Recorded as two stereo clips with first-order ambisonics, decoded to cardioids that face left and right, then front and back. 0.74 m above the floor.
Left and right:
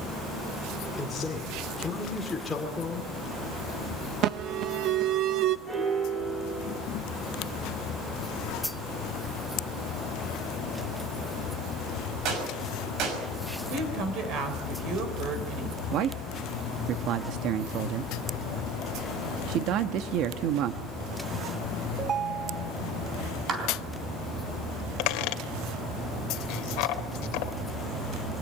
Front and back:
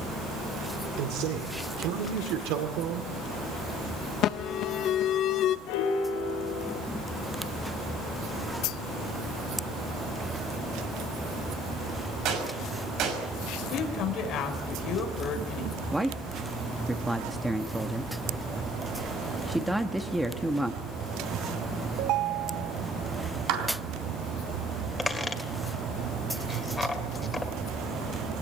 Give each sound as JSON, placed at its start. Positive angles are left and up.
{"t": 1.0, "sound": "a man speaking", "azimuth_deg": 170, "distance_m": 2.5}
{"t": 4.2, "sound": "an alarm", "azimuth_deg": -45, "distance_m": 0.7}
{"t": 5.7, "sound": "a piano", "azimuth_deg": -25, "distance_m": 5.0}
{"t": 12.2, "sound": "a gunshot", "azimuth_deg": -135, "distance_m": 5.5}
{"t": 13.7, "sound": "a woman speaking", "azimuth_deg": -50, "distance_m": 4.0}
{"t": 15.9, "sound": "a man speaking", "azimuth_deg": -90, "distance_m": 1.0}
{"t": 22.0, "sound": "a ringtone", "azimuth_deg": -150, "distance_m": 0.6}
{"t": 23.5, "sound": "a clap", "azimuth_deg": -150, "distance_m": 4.0}
{"t": 25.0, "sound": "a squeak", "azimuth_deg": 80, "distance_m": 1.6}